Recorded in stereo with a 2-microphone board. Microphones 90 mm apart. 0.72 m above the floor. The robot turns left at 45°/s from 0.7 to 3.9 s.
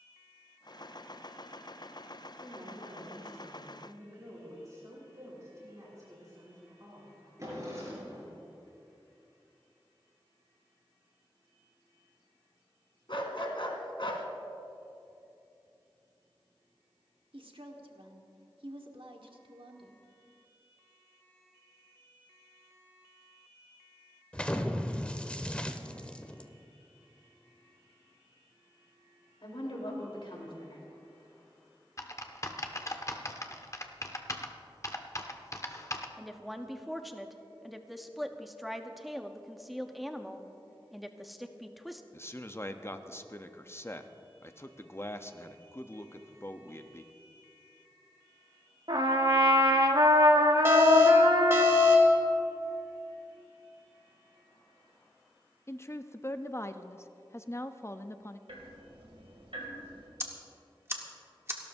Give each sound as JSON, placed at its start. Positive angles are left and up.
{"t": 2.4, "sound": "a woman speaking", "azimuth_deg": -75, "distance_m": 4.0}
{"t": 7.4, "sound": "a drawer", "side_deg": -35, "distance_m": 5.5}
{"t": 13.1, "sound": "a dog barking", "side_deg": 60, "distance_m": 1.6}
{"t": 17.3, "sound": "a woman speaking", "side_deg": -70, "distance_m": 1.5}
{"t": 24.3, "sound": "an explosion", "side_deg": 10, "distance_m": 0.7}
{"t": 29.4, "sound": "a woman speaking", "side_deg": 70, "distance_m": 3.5}
{"t": 32.0, "sound": "typing on a keyboard", "side_deg": 35, "distance_m": 0.8}
{"t": 36.2, "sound": "a woman speaking", "side_deg": 0, "distance_m": 0.9}
{"t": 42.1, "sound": "a man speaking", "side_deg": 30, "distance_m": 0.7}
{"t": 48.9, "sound": "a trumpet", "side_deg": -55, "distance_m": 1.1}
{"t": 50.6, "sound": "an alarm", "side_deg": -25, "distance_m": 1.7}
{"t": 55.7, "sound": "a woman speaking", "side_deg": 30, "distance_m": 0.5}
{"t": 58.5, "sound": "ticking", "side_deg": -80, "distance_m": 2.5}
{"t": 60.2, "sound": "ticking", "side_deg": -30, "distance_m": 1.4}